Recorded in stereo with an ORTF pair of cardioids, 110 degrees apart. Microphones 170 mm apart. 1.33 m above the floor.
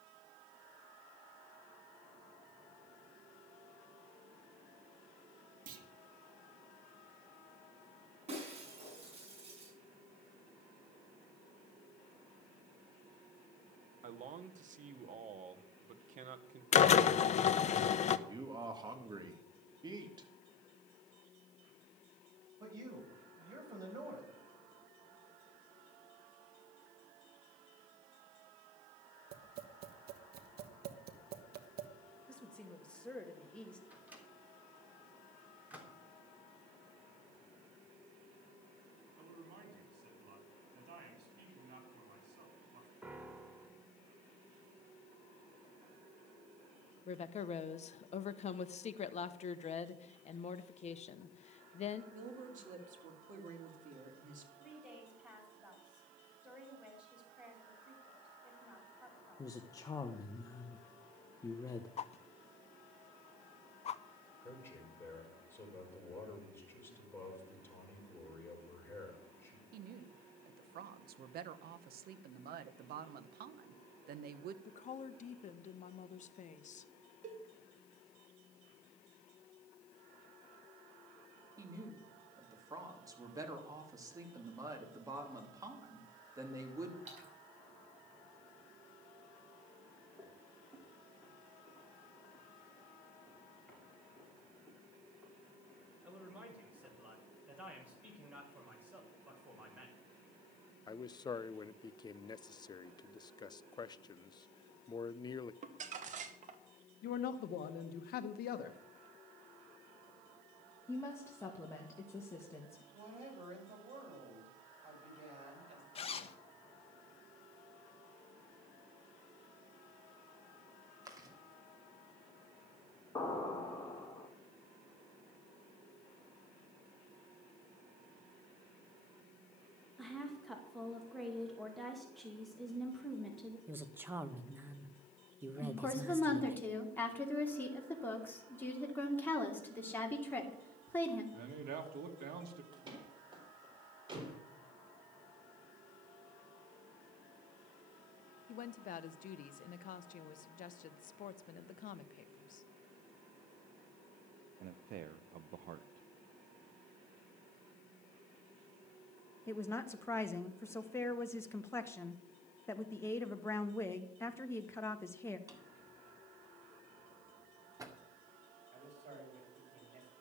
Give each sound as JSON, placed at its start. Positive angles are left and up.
{"t": 5.7, "sound": "a clunk", "azimuth_deg": -55, "distance_m": 1.8}
{"t": 8.3, "sound": "breaking glass", "azimuth_deg": -35, "distance_m": 6.0}
{"t": 14.0, "sound": "a man speaking", "azimuth_deg": -50, "distance_m": 1.2}
{"t": 16.7, "sound": "a drill", "azimuth_deg": 40, "distance_m": 0.9}
{"t": 18.3, "sound": "a man speaking", "azimuth_deg": -25, "distance_m": 1.8}
{"t": 22.6, "sound": "a man speaking", "azimuth_deg": -25, "distance_m": 6.0}
{"t": 29.3, "sound": "tapping", "azimuth_deg": -65, "distance_m": 1.3}
{"t": 32.3, "sound": "a woman speaking", "azimuth_deg": 5, "distance_m": 2.0}
{"t": 33.9, "sound": "a microwave", "azimuth_deg": -10, "distance_m": 3.5}
{"t": 39.2, "sound": "a man speaking", "azimuth_deg": -65, "distance_m": 4.0}
{"t": 43.0, "sound": "a piano", "azimuth_deg": -5, "distance_m": 1.2}
{"t": 47.1, "sound": "a woman speaking", "azimuth_deg": 40, "distance_m": 1.1}
{"t": 52.1, "sound": "a woman speaking", "azimuth_deg": -50, "distance_m": 3.0}
{"t": 54.6, "sound": "a woman speaking", "azimuth_deg": -5, "distance_m": 7.0}
{"t": 59.4, "sound": "a woman speaking", "azimuth_deg": 20, "distance_m": 1.0}
{"t": 62.0, "sound": "a whoosh", "azimuth_deg": 40, "distance_m": 0.6}
{"t": 64.4, "sound": "a man speaking", "azimuth_deg": 10, "distance_m": 5.5}
{"t": 69.7, "sound": "a woman speaking", "azimuth_deg": -65, "distance_m": 1.1}
{"t": 74.7, "sound": "a woman speaking", "azimuth_deg": 45, "distance_m": 1.1}
{"t": 77.2, "sound": "a cowbell", "azimuth_deg": -50, "distance_m": 1.8}
{"t": 81.6, "sound": "a woman speaking", "azimuth_deg": -20, "distance_m": 3.0}
{"t": 87.0, "sound": "a splash", "azimuth_deg": -45, "distance_m": 6.0}
{"t": 90.1, "sound": "footsteps", "azimuth_deg": -5, "distance_m": 6.5}
{"t": 96.0, "sound": "a man speaking", "azimuth_deg": -10, "distance_m": 6.5}
{"t": 100.9, "sound": "a man speaking", "azimuth_deg": 25, "distance_m": 0.5}
{"t": 105.6, "sound": "crumpling", "azimuth_deg": -45, "distance_m": 1.4}
{"t": 107.0, "sound": "a man speaking", "azimuth_deg": 65, "distance_m": 1.0}
{"t": 110.9, "sound": "a woman speaking", "azimuth_deg": 15, "distance_m": 2.0}
{"t": 112.9, "sound": "a woman speaking", "azimuth_deg": -40, "distance_m": 7.0}
{"t": 116.0, "sound": "a zipper", "azimuth_deg": 35, "distance_m": 1.3}
{"t": 121.0, "sound": "chewing", "azimuth_deg": -20, "distance_m": 2.5}
{"t": 123.2, "sound": "an explosion", "azimuth_deg": 20, "distance_m": 3.5}
{"t": 130.0, "sound": "a woman speaking", "azimuth_deg": 0, "distance_m": 2.0}
{"t": 133.7, "sound": "a woman speaking", "azimuth_deg": -15, "distance_m": 1.4}
{"t": 135.6, "sound": "a woman speaking", "azimuth_deg": 10, "distance_m": 3.0}
{"t": 141.3, "sound": "a man speaking", "azimuth_deg": -65, "distance_m": 2.0}
{"t": 142.7, "sound": "a door slam", "azimuth_deg": -30, "distance_m": 4.0}
{"t": 148.5, "sound": "a woman speaking", "azimuth_deg": 50, "distance_m": 0.9}
{"t": 154.6, "sound": "a man speaking", "azimuth_deg": -60, "distance_m": 0.5}
{"t": 159.5, "sound": "a woman speaking", "azimuth_deg": 15, "distance_m": 1.5}
{"t": 165.5, "sound": "a drawer", "azimuth_deg": -20, "distance_m": 2.0}
{"t": 168.7, "sound": "a man speaking", "azimuth_deg": -45, "distance_m": 6.5}